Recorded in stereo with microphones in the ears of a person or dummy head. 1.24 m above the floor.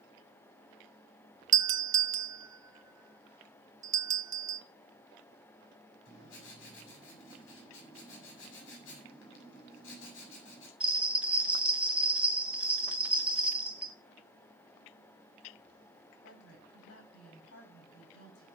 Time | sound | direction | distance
1.5 | a doorbell | 20° right (ahead or behind) | 0.6 m
6.0 | writing | 85° left | 5.5 m
10.8 | a bell | 5° right (ahead or behind) | 0.8 m
16.2 | a woman speaking | 75° left (ahead or behind) | 6.5 m